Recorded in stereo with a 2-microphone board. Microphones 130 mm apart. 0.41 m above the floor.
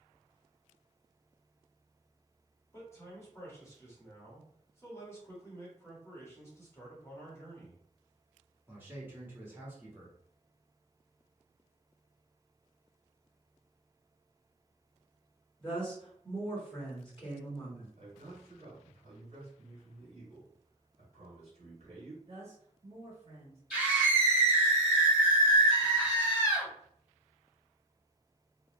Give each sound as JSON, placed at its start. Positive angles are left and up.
{"t": 2.7, "sound": "a man speaking", "side_deg": 20, "distance_m": 1.0}
{"t": 8.7, "sound": "a man speaking", "side_deg": -15, "distance_m": 0.7}
{"t": 15.6, "sound": "a woman speaking", "side_deg": 5, "distance_m": 1.0}
{"t": 17.9, "sound": "a man speaking", "side_deg": -55, "distance_m": 1.3}
{"t": 22.2, "sound": "a woman speaking", "side_deg": -50, "distance_m": 1.5}
{"t": 23.7, "sound": "a scream", "side_deg": 0, "distance_m": 2.0}